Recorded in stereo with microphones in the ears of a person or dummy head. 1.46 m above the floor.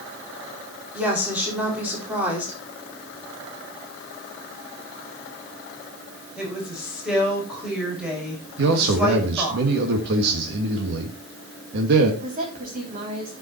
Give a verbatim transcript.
Yes, I should not be surprised. It was a still, clear day. He also ravaged many other places in Italy, and then... Was that perceived Marius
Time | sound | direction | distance
0.9 | a woman speaking | 5° right (ahead or behind) | 5 m
6.4 | a woman speaking | 5° right (ahead or behind) | 6 m
8.6 | a man speaking | 60° right (ahead or behind) | 1.9 m
12.2 | a woman speaking | 40° right (ahead or behind) | 4.5 m